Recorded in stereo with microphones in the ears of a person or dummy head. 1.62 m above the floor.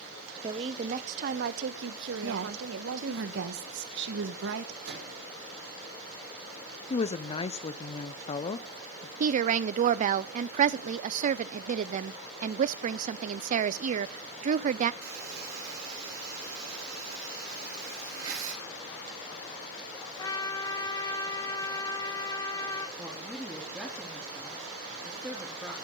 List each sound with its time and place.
0.4 s a woman speaking: 20° right (ahead or behind), 1.0 m; by 3.2 s 80° right, 1.7 m
2.2 s a woman speaking: 75° right (ahead or behind), 1.5 m
4.8 s a microwave: 65° right (ahead or behind), 3.5 m
6.9 s a woman speaking: 30° left (ahead or behind), 0.7 m
9.2 s a woman speaking: 45° right (ahead or behind), 0.5 m
15.0 s a buzzer: 75° right (ahead or behind), 6.5 m
20.2 s a trumpet: 20° left (ahead or behind), 1.5 m
23.0 s a woman speaking: centre (ahead or behind), 3.5 m